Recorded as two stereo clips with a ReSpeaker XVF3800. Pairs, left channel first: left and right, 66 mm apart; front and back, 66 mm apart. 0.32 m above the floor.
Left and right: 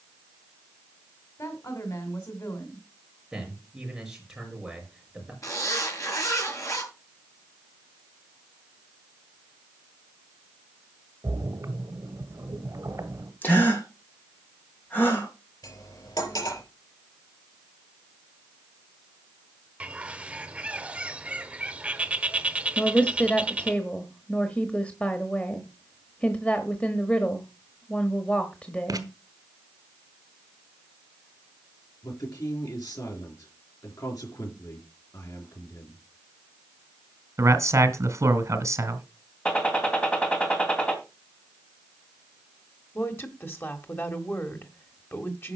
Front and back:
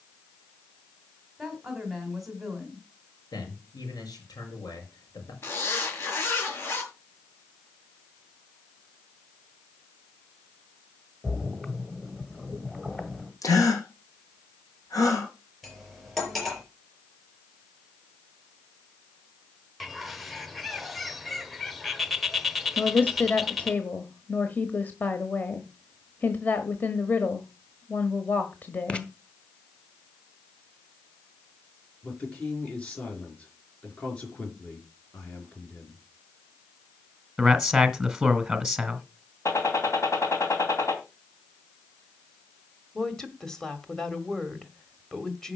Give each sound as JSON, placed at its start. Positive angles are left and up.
{"t": 1.4, "sound": "a woman speaking", "azimuth_deg": 90, "distance_m": 2.0}
{"t": 3.3, "sound": "a man speaking", "azimuth_deg": -10, "distance_m": 5.5}
{"t": 5.4, "sound": "a zipper", "azimuth_deg": 55, "distance_m": 6.0}
{"t": 11.2, "sound": "a splash", "azimuth_deg": -80, "distance_m": 1.4}
{"t": 13.4, "sound": "a gasp", "azimuth_deg": 30, "distance_m": 4.5}
{"t": 15.6, "sound": "cutlery clinking", "azimuth_deg": 90, "distance_m": 4.5}
{"t": 19.8, "sound": "a bird", "azimuth_deg": -90, "distance_m": 0.9}
{"t": 22.8, "sound": "a woman speaking", "azimuth_deg": 35, "distance_m": 1.2}
{"t": 28.9, "sound": "writing", "azimuth_deg": -75, "distance_m": 1.2}
{"t": 32.0, "sound": "a woman speaking", "azimuth_deg": 70, "distance_m": 5.0}
{"t": 37.4, "sound": "a man speaking", "azimuth_deg": -95, "distance_m": 1.4}
{"t": 39.5, "sound": "a gunshot", "azimuth_deg": 20, "distance_m": 2.5}
{"t": 43.0, "sound": "a woman speaking", "azimuth_deg": 75, "distance_m": 1.7}